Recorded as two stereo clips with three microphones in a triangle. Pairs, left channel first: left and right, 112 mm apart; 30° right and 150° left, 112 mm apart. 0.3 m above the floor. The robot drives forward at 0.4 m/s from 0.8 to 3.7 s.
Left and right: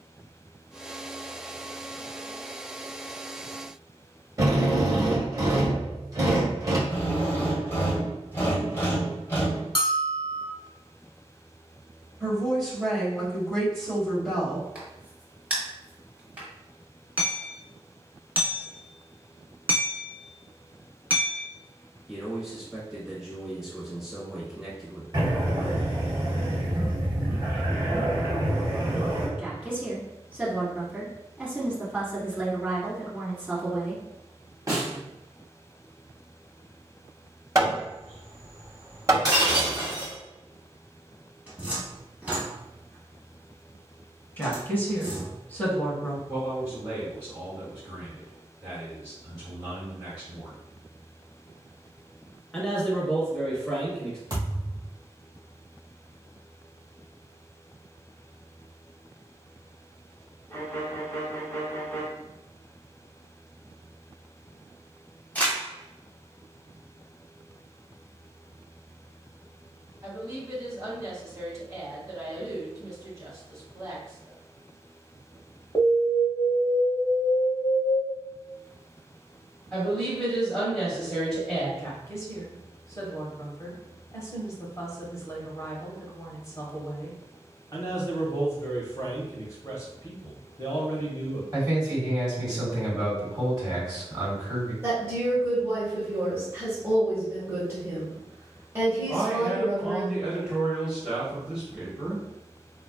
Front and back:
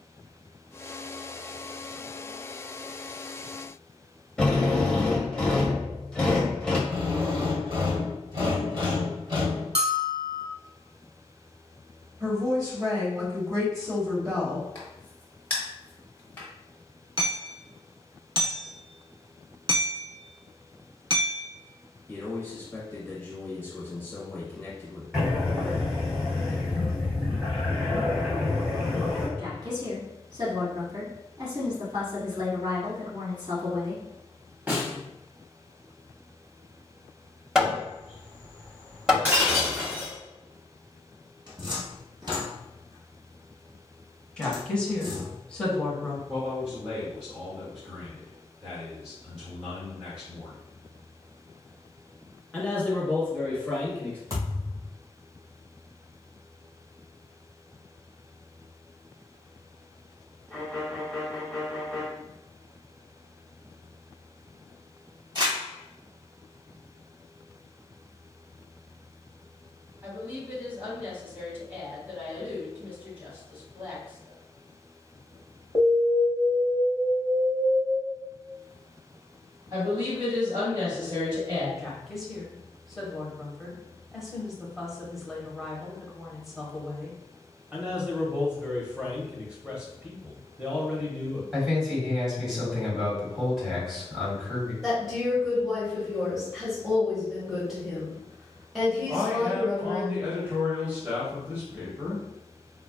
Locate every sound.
4.4 s a drill: 105° right, 0.8 m
6.9 s a drill: 155° left, 1.4 m
9.8 s a bell: 130° left, 0.8 m
12.2 s a woman speaking: 175° left, 1.3 m
14.8 s a crack: 55° right, 1.3 m
17.2 s hammering: 165° right, 1.1 m
22.1 s a man speaking: 15° right, 1.2 m
25.1 s breathing: 125° right, 1.8 m
29.4 s a woman speaking: 165° right, 1.8 m
34.7 s a snare drum: 140° right, 1.3 m
37.5 s hammering: 125° right, 1.3 m
39.2 s breaking glass: 140° right, 1.8 m
41.5 s a cupboard door: 165° right, 1.0 m
44.4 s a woman speaking: 40° left, 1.0 m
46.3 s a man speaking: 140° right, 1.9 m
52.5 s a man speaking: 15° left, 1.2 m
54.3 s a thud: 145° right, 1.8 m
60.5 s a violin: 60° left, 0.9 m
65.3 s crumpling: 160° left, 1.2 m
70.0 s a woman speaking: 140° right, 1.5 m
75.8 s an alarm: 145° left, 0.9 m
79.7 s a woman speaking: 175° left, 1.7 m
81.8 s a woman speaking: 65° left, 0.9 m
87.7 s a man speaking: 80° left, 1.1 m
91.5 s a man speaking: 125° right, 1.8 m
94.8 s a woman speaking: 120° right, 1.1 m
99.1 s a man speaking: 160° right, 0.9 m